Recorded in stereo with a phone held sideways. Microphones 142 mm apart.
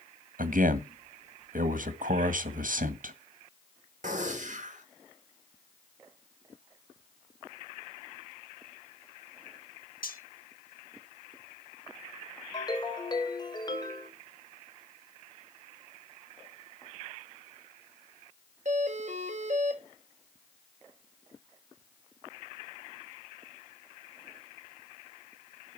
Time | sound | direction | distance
0.4 | a man speaking | 70° right (ahead or behind) | 1.7 m
4.0 | a gunshot | 60° right (ahead or behind) | 3 m
10.0 | cutlery clinking | 80° left | 1.1 m
12.5 | a ringtone | 30° left (ahead or behind) | 2.5 m
18.6 | a doorbell | 55° right (ahead or behind) | 2.5 m